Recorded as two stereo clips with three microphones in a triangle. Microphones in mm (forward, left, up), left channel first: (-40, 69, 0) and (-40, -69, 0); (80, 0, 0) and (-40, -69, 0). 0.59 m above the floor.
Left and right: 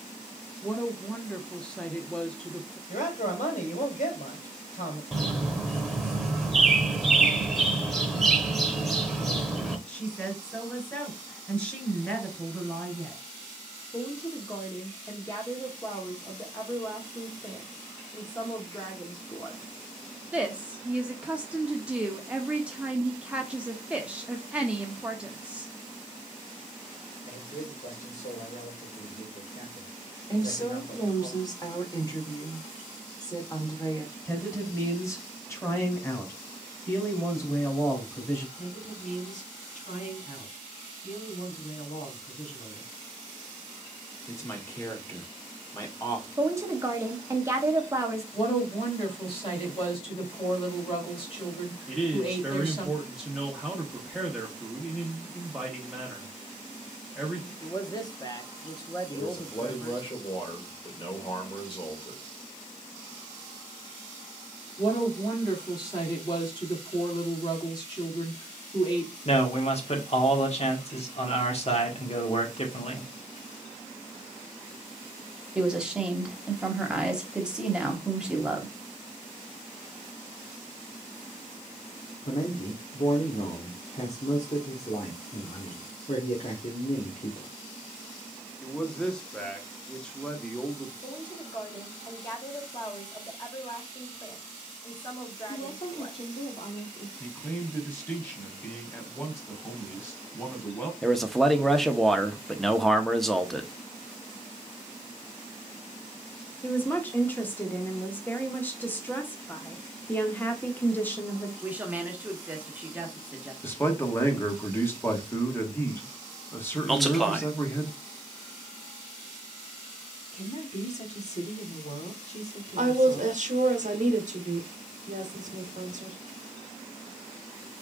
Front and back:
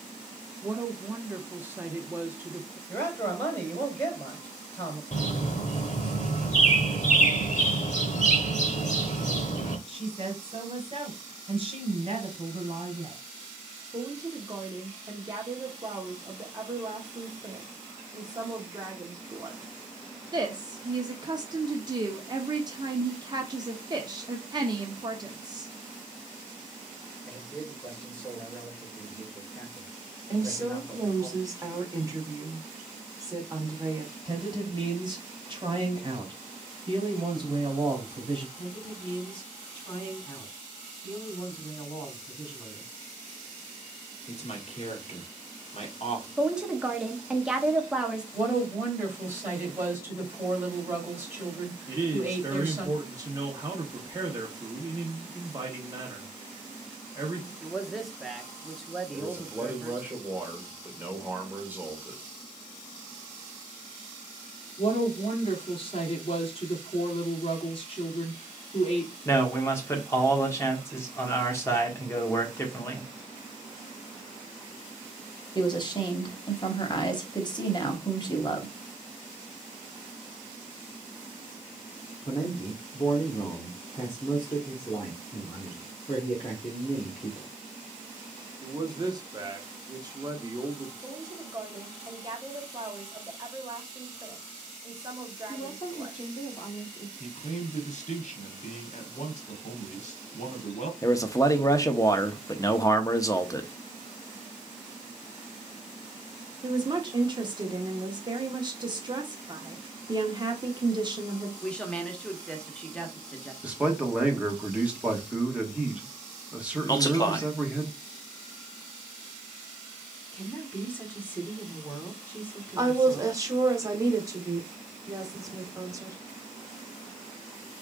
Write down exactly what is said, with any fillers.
What a wonderful sight it was to the... If you're after our money, you won't get much, Thomas. She says so herself, and she never told a lie yet. Going to the garden and gather the flowers of the everlasting plant and some of dragon's blood. This he is accustomed to do every time he catches a fish of any importance. I did console our relatively beautiful temple. And so closes our interview, said Andrea. Tentative means trying out, feeling one's way along for vision. Tentative means trying out, feeling one's way along for vision. It's my character, my off. Going to the garden and gather the flowers. What a wonderful sight it was to the poor little Ruggles children. It is very important to know how to prepare their food in an inviting manner. Every it was this fact which led the old. There was a bloody rush of water, but no harm resulted. What a wonderful sight it was to the poor little Ruggles children who ate. No, we must put all the chances on our side and go to work differently. He was ashamed, and from her eyes he could see now whom she loved. Clementi, born in Rome, passed most of his life in Italy, where he attracted many people. It was this fact which led the older... Going to the garden and gather the flowers of the everlasting plant and some of dragon's blood. He claimed the distinction of being at once the homeliest, one of the wealthy... There was a flooding rush of water, but no harm resulted. He was much interested in and was very much distressed by the unhappy condition of the... We shall manage to exist if she doesn't suggest... Despite the languor produced by food and heat, a certain multiply. Apprehend... Can there be such a city in the world? She said to I was as sure as I needed to be, Jasmine Smith answered.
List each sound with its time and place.
0.6 s a woman speaking: 160° left, 0.6 m
2.9 s a man speaking: 100° left, 3 m
5.1 s a bird: straight ahead, 0.9 m
9.9 s a woman speaking: 165° left, 2.5 m
13.9 s a woman speaking: 155° left, 1.1 m
20.3 s a woman speaking: 165° right, 0.8 m
27.2 s a man speaking: 110° left, 2.5 m
30.3 s a woman speaking: 145° left, 1.6 m
34.2 s a man speaking: 155° left, 2.5 m
38.6 s a man speaking: 95° left, 3 m
44.3 s a man speaking: 30° left, 1.5 m
46.4 s a woman speaking: 75° right, 0.9 m
48.3 s a woman speaking: 135° left, 2.5 m
51.9 s a man speaking: 170° right, 1.0 m
57.6 s a man speaking: 120° left, 0.9 m
59.1 s a man speaking: 135° left, 1.8 m
64.8 s a woman speaking: 45° left, 1.6 m
69.2 s a man speaking: 95° left, 1.4 m
75.5 s a woman speaking: 10° right, 1.3 m
82.2 s a man speaking: 70° left, 1.3 m
88.6 s a man speaking: 170° left, 1.0 m
91.0 s a woman speaking: 145° left, 2 m
95.5 s a woman speaking: 65° left, 1.2 m
97.2 s a man speaking: 20° left, 1.6 m
101.0 s a man speaking: 5° left, 0.6 m
106.6 s a woman speaking: 165° left, 1.0 m
111.6 s a woman speaking: 35° right, 1.2 m
113.6 s a man speaking: 140° left, 1.3 m
116.8 s a man speaking: straight ahead, 0.7 m
120.3 s a woman speaking: 105° left, 1.4 m
122.8 s a woman speaking: 85° right, 1.2 m